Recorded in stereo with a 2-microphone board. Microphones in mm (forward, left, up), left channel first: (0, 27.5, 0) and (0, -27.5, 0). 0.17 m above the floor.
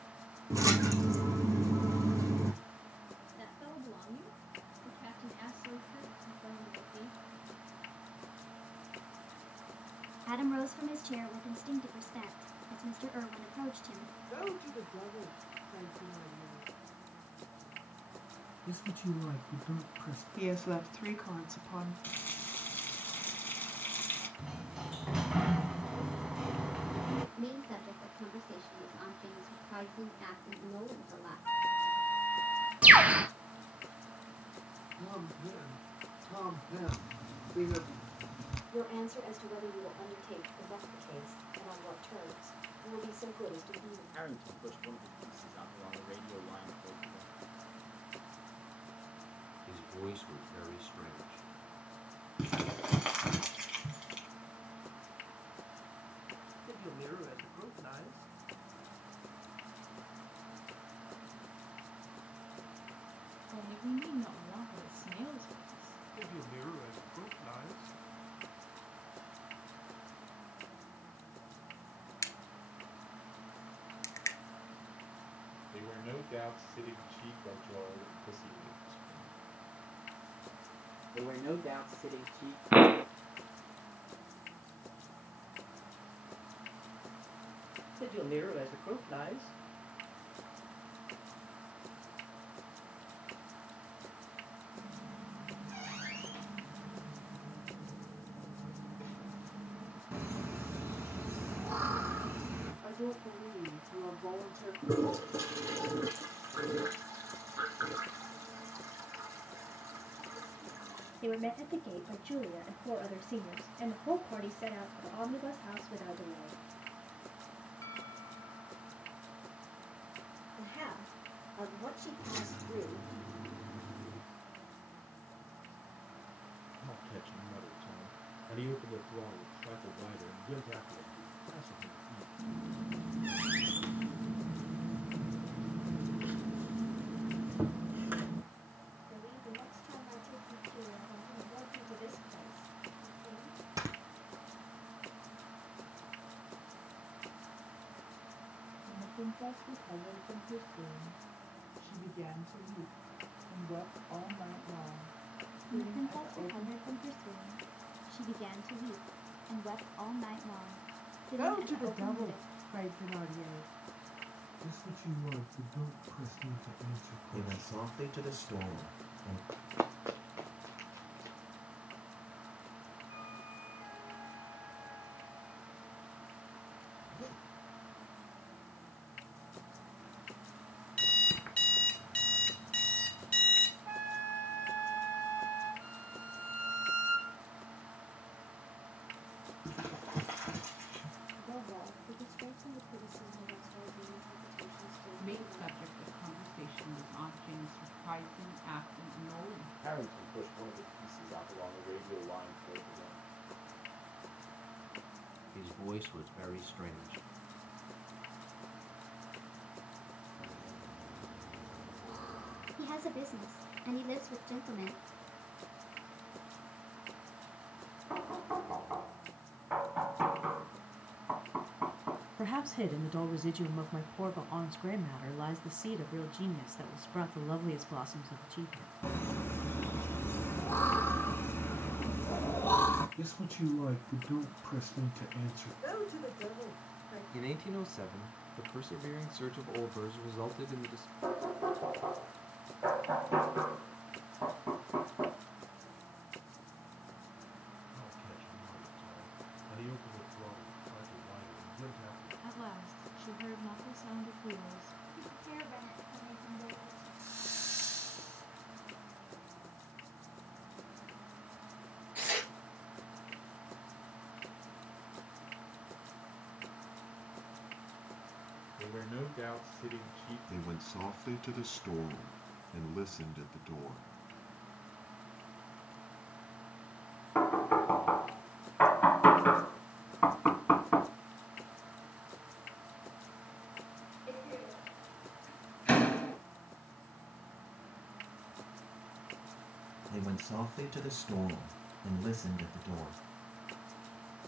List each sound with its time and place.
0.5 s a splash: 75° right (ahead or behind), 2 m
3.4 s a woman speaking: 25° right (ahead or behind), 3.5 m
10.3 s a woman speaking: 20° right (ahead or behind), 1.2 m
14.3 s a woman speaking: 35° left (ahead or behind), 1.7 m
18.7 s a man speaking: 30° left (ahead or behind), 2 m
20.4 s a woman speaking: 15° left (ahead or behind), 1.4 m
22.0 s a running tap: 35° left (ahead or behind), 1.1 m
24.4 s a sliding door: 10° right (ahead or behind), 0.9 m
27.4 s a woman speaking: 10° right (ahead or behind), 4 m
31.4 s a flute: 35° left (ahead or behind), 0.8 m
32.8 s a bird: 25° right (ahead or behind), 0.5 m
35.0 s a man speaking: 10° right (ahead or behind), 5 m
36.9 s dripping: 10° left (ahead or behind), 0.6 m
38.7 s a woman speaking: 15° right (ahead or behind), 5 m
44.1 s a man speaking: 5° right (ahead or behind), 1.8 m
49.7 s a man speaking: 15° right (ahead or behind), 2 m
52.4 s crumpling: 15° right (ahead or behind), 1.7 m
56.7 s a man speaking: 45° right (ahead or behind), 1.4 m
63.5 s a woman speaking: 35° right (ahead or behind), 2.5 m
66.2 s a man speaking: 20° left (ahead or behind), 1.2 m
72.2 s a crack: 65° left (ahead or behind), 0.7 m
75.7 s a man speaking: 15° right (ahead or behind), 4.5 m
81.1 s a man speaking: 45° right (ahead or behind), 4.5 m
82.7 s a pop: 30° right (ahead or behind), 0.6 m
88.0 s a man speaking: 25° right (ahead or behind), 4 m
94.8 s a squeak: 50° right (ahead or behind), 3.5 m
100.1 s laughter: 40° right (ahead or behind), 2 m
102.8 s a woman speaking: 50° right (ahead or behind), 5.5 m
104.8 s a toilet flushing: 60° right (ahead or behind), 1.6 m
111.2 s a woman speaking: 15° right (ahead or behind), 3.5 m
117.8 s a bell: 55° left (ahead or behind), 1.8 m
120.6 s a woman speaking: 55° right (ahead or behind), 4 m
122.2 s a splash: 50° right (ahead or behind), 5 m
126.8 s a man speaking: 5° right (ahead or behind), 4.5 m
132.4 s a squeak: 35° right (ahead or behind), 0.7 m
139.1 s a woman speaking: 65° right (ahead or behind), 3 m
143.8 s snoring: 75° right (ahead or behind), 1.6 m
148.9 s a woman speaking: 40° right (ahead or behind), 4 m
155.7 s a woman speaking: 10° left (ahead or behind), 1.2 m
161.4 s a woman speaking: 25° right (ahead or behind), 1.1 m
164.6 s a man speaking: 45° right (ahead or behind), 1.6 m
167.3 s a man speaking: 55° right (ahead or behind), 3 m
169.5 s running footsteps: 45° right (ahead or behind), 0.7 m; by 171.4 s 65° right (ahead or behind), 2 m
173.1 s a flute: 55° right (ahead or behind), 2 m
177.0 s a zipper: 20° left (ahead or behind), 1.9 m
181.0 s an alarm clock: 20° left (ahead or behind), 1.1 m
183.8 s a flute: 60° right (ahead or behind), 3.5 m
185.8 s a violin: 25° right (ahead or behind), 2.5 m
189.7 s crumpling: 45° right (ahead or behind), 4 m
191.4 s a woman speaking: 55° right (ahead or behind), 3 m
195.2 s a woman speaking: 25° right (ahead or behind), 1.7 m
199.8 s a man speaking: 60° right (ahead or behind), 3.5 m
205.6 s a man speaking: 30° right (ahead or behind), 1.4 m
210.4 s laughter: 25° right (ahead or behind), 3.5 m
212.8 s a woman speaking: 40° right (ahead or behind), 1.8 m
218.1 s knocking: 25° right (ahead or behind), 1.0 m
222.4 s a woman speaking: 20° right (ahead or behind), 1.1 m
229.0 s laughter: 45° left (ahead or behind), 1.5 m
233.2 s a man speaking: 15° left (ahead or behind), 1.6 m
235.8 s a woman speaking: 45° left (ahead or behind), 2 m
237.3 s a man speaking: 15° right (ahead or behind), 1.1 m
241.2 s knocking: 55° right (ahead or behind), 2.5 m
247.9 s a man speaking: 15° right (ahead or behind), 5.5 m
252.4 s a woman speaking: 10° left (ahead or behind), 1.3 m
255.2 s a woman speaking: 50° right (ahead or behind), 5.5 m
257.2 s a hiss: 50° right (ahead or behind), 5.5 m
262.1 s tearing paper: 30° right (ahead or behind), 3.5 m
268.8 s a man speaking: 15° left (ahead or behind), 2 m
270.5 s a man speaking: 10° left (ahead or behind), 1.6 m
277.4 s knocking: 30° left (ahead or behind), 0.9 m
284.3 s a door slam: 20° left (ahead or behind), 2 m
290.1 s a man speaking: 60° right (ahead or behind), 2.5 m